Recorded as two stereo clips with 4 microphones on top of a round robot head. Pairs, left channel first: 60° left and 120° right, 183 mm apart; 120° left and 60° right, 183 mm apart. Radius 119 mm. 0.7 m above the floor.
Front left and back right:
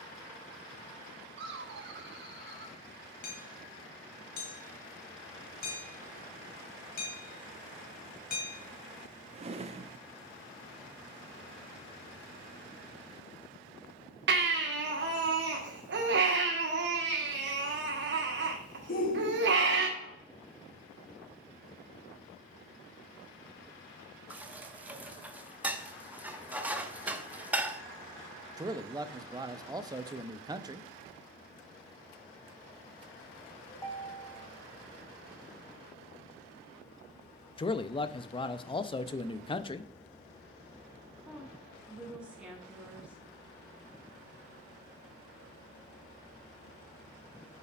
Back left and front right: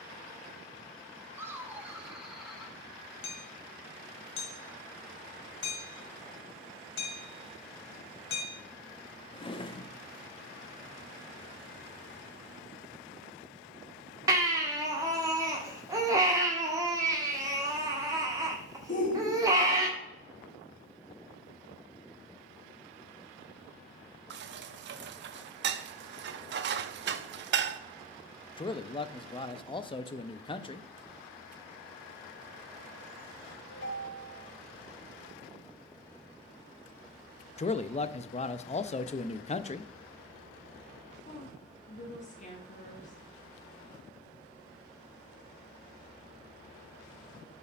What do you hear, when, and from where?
1.4 s laughter: 135° right, 1.5 m; by 2.8 s 150° right, 2 m
3.2 s hammering: 105° left, 1.5 m
9.3 s a drawer: 175° right, 0.6 m
14.3 s a baby crying: 130° right, 1.6 m
18.9 s a shout: 85° left, 1.2 m
24.3 s dishes clattering: 40° right, 0.6 m
28.6 s a man speaking: 175° left, 0.6 m
33.7 s a ringtone: 130° left, 1.4 m
37.6 s a man speaking: 100° left, 0.6 m
41.3 s a woman speaking: 155° left, 1.2 m